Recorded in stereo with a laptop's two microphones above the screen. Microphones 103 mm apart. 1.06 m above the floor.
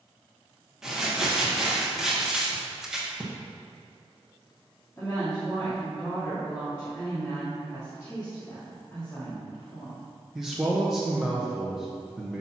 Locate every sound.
0.8 s crumpling: 5° right (ahead or behind), 1.2 m
5.0 s a woman speaking: 20° left (ahead or behind), 1.8 m
10.3 s a man speaking: 5° right (ahead or behind), 0.9 m